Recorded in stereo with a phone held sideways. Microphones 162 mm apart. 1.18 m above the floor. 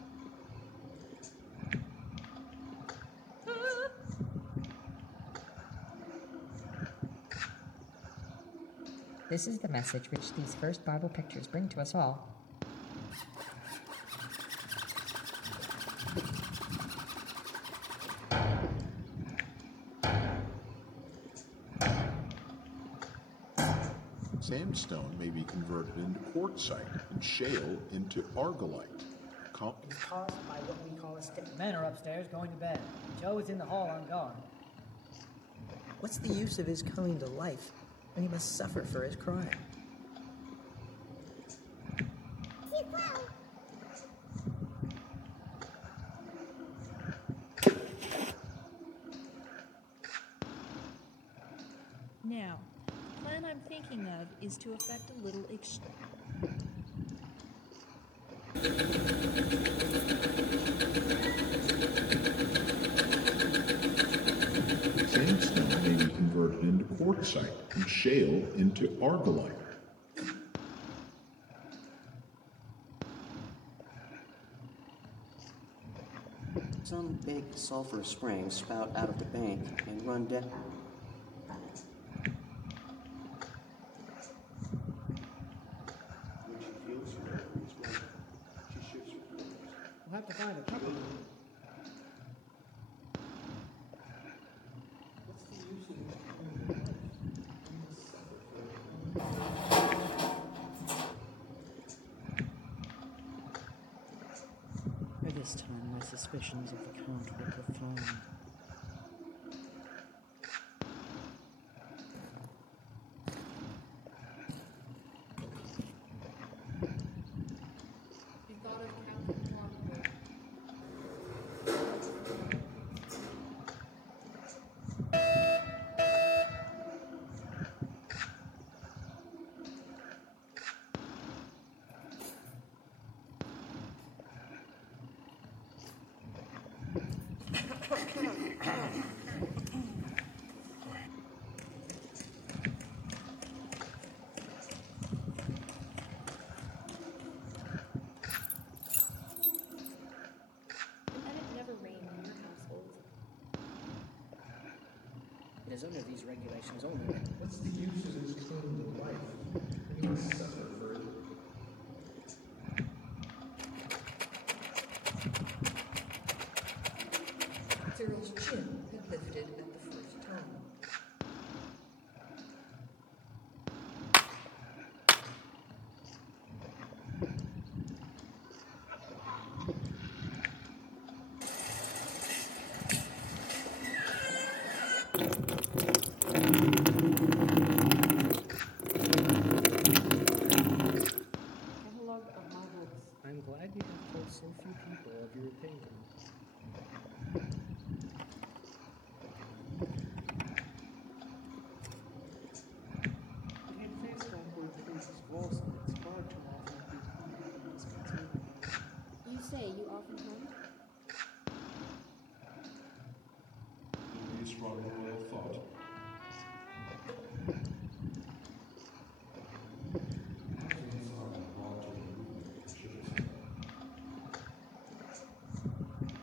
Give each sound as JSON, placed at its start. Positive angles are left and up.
{"t": 3.5, "sound": "singing", "side_deg": -10, "distance_m": 0.6}
{"t": 9.3, "sound": "a man speaking", "side_deg": 80, "distance_m": 0.5}
{"t": 13.1, "sound": "a zipper", "side_deg": -25, "distance_m": 2.5}
{"t": 18.3, "sound": "a thud", "side_deg": -20, "distance_m": 1.6}
{"t": 24.4, "sound": "a man speaking", "side_deg": -25, "distance_m": 1.0}
{"t": 29.8, "sound": "a man speaking", "side_deg": -5, "distance_m": 3.5}
{"t": 31.5, "sound": "a man speaking", "side_deg": 15, "distance_m": 1.0}
{"t": 36.0, "sound": "a man speaking", "side_deg": 20, "distance_m": 0.7}
{"t": 42.7, "sound": "a child speaking", "side_deg": 40, "distance_m": 0.6}
{"t": 47.6, "sound": "a splash", "side_deg": -45, "distance_m": 0.6}
{"t": 52.2, "sound": "a woman speaking", "side_deg": 45, "distance_m": 0.6}
{"t": 54.8, "sound": "a chime", "side_deg": -15, "distance_m": 4.0}
{"t": 58.5, "sound": "ticking", "side_deg": -85, "distance_m": 1.9}
{"t": 65.1, "sound": "a man speaking", "side_deg": -65, "distance_m": 1.6}
{"t": 70.2, "sound": "a whoosh", "side_deg": -10, "distance_m": 3.5}
{"t": 76.8, "sound": "a man speaking", "side_deg": -25, "distance_m": 2.0}
{"t": 80.5, "sound": "an explosion", "side_deg": -20, "distance_m": 6.0}
{"t": 86.5, "sound": "a man speaking", "side_deg": -60, "distance_m": 2.5}
{"t": 90.1, "sound": "a man speaking", "side_deg": -60, "distance_m": 1.3}
{"t": 95.3, "sound": "a man speaking", "side_deg": -50, "distance_m": 4.0}
{"t": 99.2, "sound": "a sliding door", "side_deg": 30, "distance_m": 0.8}
{"t": 105.2, "sound": "a woman speaking", "side_deg": -55, "distance_m": 0.7}
{"t": 112.1, "sound": "footsteps", "side_deg": -75, "distance_m": 4.0}
{"t": 115.4, "sound": "a clunk", "side_deg": -10, "distance_m": 8.5}
{"t": 118.5, "sound": "a woman speaking", "side_deg": -75, "distance_m": 5.0}
{"t": 120.8, "sound": "a sliding door", "side_deg": -20, "distance_m": 4.5}
{"t": 125.1, "sound": "a fire alarm", "side_deg": -75, "distance_m": 5.0}
{"t": 131.9, "sound": "cutlery clinking", "side_deg": -40, "distance_m": 2.5}
{"t": 137.4, "sound": "throat clearing", "side_deg": -15, "distance_m": 1.2}
{"t": 141.6, "sound": "footsteps", "side_deg": -75, "distance_m": 5.0}
{"t": 148.3, "sound": "keys jangling", "side_deg": 0, "distance_m": 1.4}
{"t": 151.1, "sound": "a woman speaking", "side_deg": -60, "distance_m": 3.5}
{"t": 155.7, "sound": "a man speaking", "side_deg": -85, "distance_m": 1.7}
{"t": 157.4, "sound": "a man speaking", "side_deg": -70, "distance_m": 6.5}
{"t": 160.0, "sound": "a snare drum", "side_deg": -70, "distance_m": 5.5}
{"t": 163.6, "sound": "a rattle", "side_deg": -60, "distance_m": 1.4}
{"t": 167.9, "sound": "a woman speaking", "side_deg": -70, "distance_m": 5.5}
{"t": 174.1, "sound": "a clap", "side_deg": -10, "distance_m": 0.7}
{"t": 178.4, "sound": "a cough", "side_deg": -20, "distance_m": 5.0}
{"t": 181.4, "sound": "a baby crying", "side_deg": -70, "distance_m": 2.0}
{"t": 185.1, "sound": "dripping", "side_deg": -10, "distance_m": 0.5}
{"t": 191.8, "sound": "a woman speaking", "side_deg": -40, "distance_m": 1.6}
{"t": 193.2, "sound": "a man speaking", "side_deg": -75, "distance_m": 0.8}
{"t": 198.2, "sound": "a running tap", "side_deg": -50, "distance_m": 0.6}
{"t": 203.7, "sound": "a woman speaking", "side_deg": -65, "distance_m": 3.5}
{"t": 209.2, "sound": "a woman speaking", "side_deg": -25, "distance_m": 1.2}
{"t": 214.1, "sound": "a man speaking", "side_deg": -55, "distance_m": 7.5}
{"t": 215.7, "sound": "a trumpet", "side_deg": 0, "distance_m": 2.0}
{"t": 217.1, "sound": "a cowbell", "side_deg": -10, "distance_m": 6.5}
{"t": 220.6, "sound": "a man speaking", "side_deg": -40, "distance_m": 9.5}